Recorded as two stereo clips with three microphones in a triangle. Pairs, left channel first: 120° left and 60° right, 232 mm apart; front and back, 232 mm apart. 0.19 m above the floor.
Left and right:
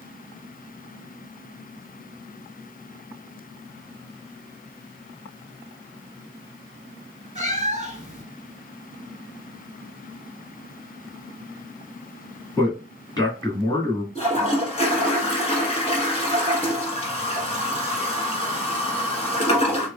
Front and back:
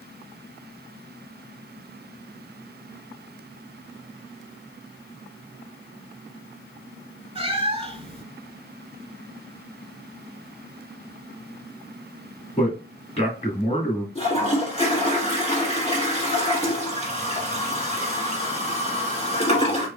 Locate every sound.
7.3 s a cat meowing: 115° right, 0.6 m
12.6 s a man speaking: 55° left, 2.5 m
14.2 s a toilet flushing: 60° left, 1.2 m